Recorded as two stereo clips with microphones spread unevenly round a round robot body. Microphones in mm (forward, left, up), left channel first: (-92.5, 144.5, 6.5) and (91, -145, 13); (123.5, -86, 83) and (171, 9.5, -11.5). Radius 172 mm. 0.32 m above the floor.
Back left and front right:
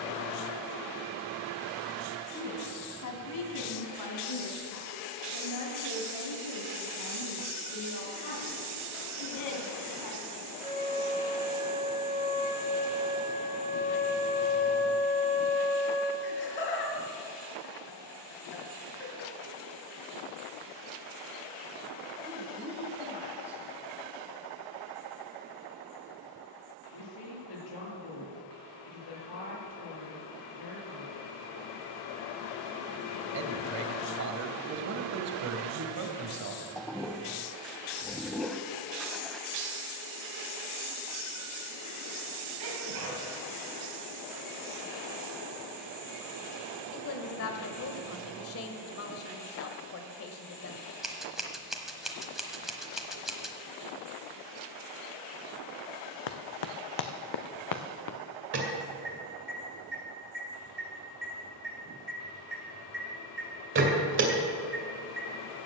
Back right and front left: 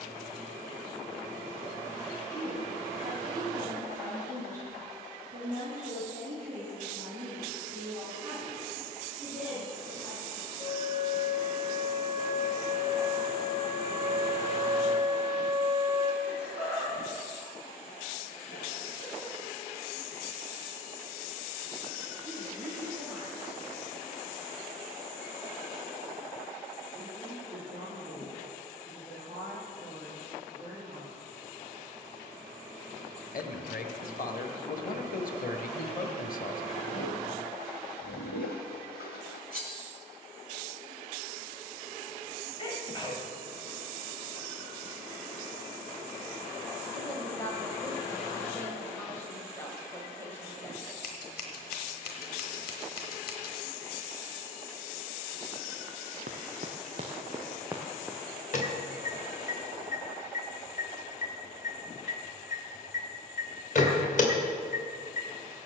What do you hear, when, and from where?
2.3 s a woman speaking: 50° left, 1.5 m; by 8.6 s 120° left, 8.5 m
9.2 s a woman speaking: 150° left, 3.5 m
10.6 s a flute: 55° left, 1.7 m
16.2 s laughter: 135° left, 4.5 m
22.2 s a woman speaking: 15° left, 3.5 m
26.9 s a woman speaking: 145° left, 6 m
33.3 s a man speaking: 90° right, 1.5 m
36.8 s a toilet flushing: 150° right, 0.5 m
39.5 s cutlery clinking: 25° right, 5 m
42.6 s a sneeze: 45° right, 2.5 m
46.9 s a woman speaking: 115° left, 1.3 m
51.0 s scissors: 145° right, 1.2 m
56.3 s running footsteps: 115° left, 1.1 m; by 58.2 s 165° left, 1.5 m
58.5 s an alarm: 75° right, 2.5 m